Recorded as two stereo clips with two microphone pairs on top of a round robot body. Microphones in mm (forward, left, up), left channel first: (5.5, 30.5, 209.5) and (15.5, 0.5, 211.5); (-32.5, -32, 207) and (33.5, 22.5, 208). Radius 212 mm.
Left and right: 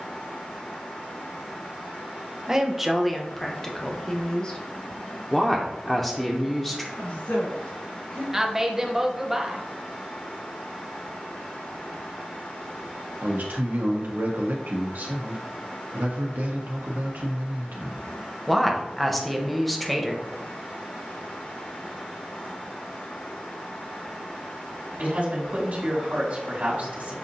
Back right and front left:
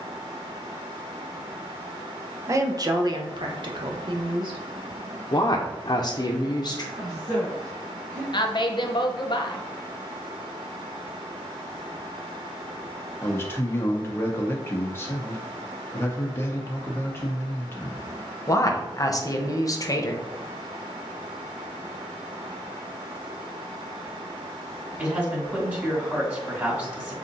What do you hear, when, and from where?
2.5 s a woman speaking: 5° right, 0.9 m; by 4.7 s 50° left, 1.7 m
5.3 s a woman speaking: 165° right, 0.7 m
7.0 s a woman speaking: 95° left, 2.5 m
8.3 s a woman speaking: 150° right, 1.0 m
13.2 s a man speaking: 80° right, 1.2 m
18.5 s a woman speaking: 170° right, 1.0 m
25.0 s a man speaking: 35° right, 2 m